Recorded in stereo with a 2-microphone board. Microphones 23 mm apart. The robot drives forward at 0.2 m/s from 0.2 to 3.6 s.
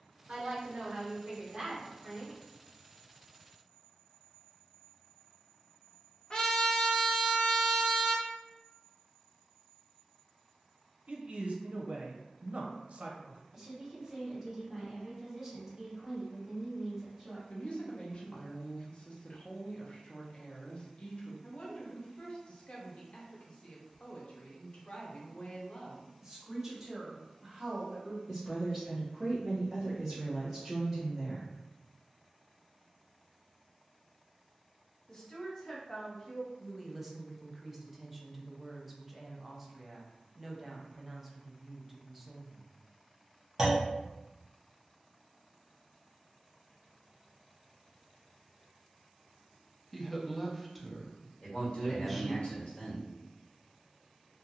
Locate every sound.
0.3 s a woman speaking: 55° right (ahead or behind), 1.0 m; by 2.4 s 40° right (ahead or behind), 1.3 m
6.3 s a trumpet: 30° left (ahead or behind), 0.8 m
11.1 s a man speaking: 55° right (ahead or behind), 0.5 m
13.5 s a woman speaking: 15° right (ahead or behind), 1.2 m
17.5 s a woman speaking: 45° left (ahead or behind), 0.6 m
21.4 s a woman speaking: 45° left (ahead or behind), 0.7 m
26.2 s a woman speaking: 15° right (ahead or behind), 1.1 m
28.3 s a woman speaking: 5° right (ahead or behind), 0.8 m
35.1 s a woman speaking: 20° left (ahead or behind), 0.8 m
36.6 s a woman speaking: 5° right (ahead or behind), 0.5 m
43.6 s a clunk: 25° right (ahead or behind), 0.7 m
49.9 s a woman speaking: centre (ahead or behind), 0.6 m
51.4 s a man speaking: 45° left (ahead or behind), 1.3 m